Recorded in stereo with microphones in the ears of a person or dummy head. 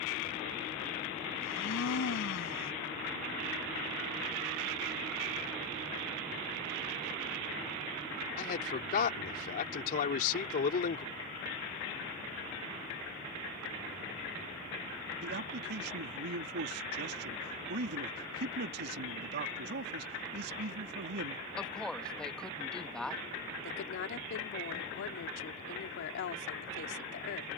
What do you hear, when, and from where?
1.4 s a blender: 70° left (ahead or behind)
8.4 s a man speaking: 50° left (ahead or behind)
15.2 s a man speaking: 55° right (ahead or behind)
21.6 s a woman speaking: 5° left (ahead or behind)
23.6 s a woman speaking: 60° left (ahead or behind)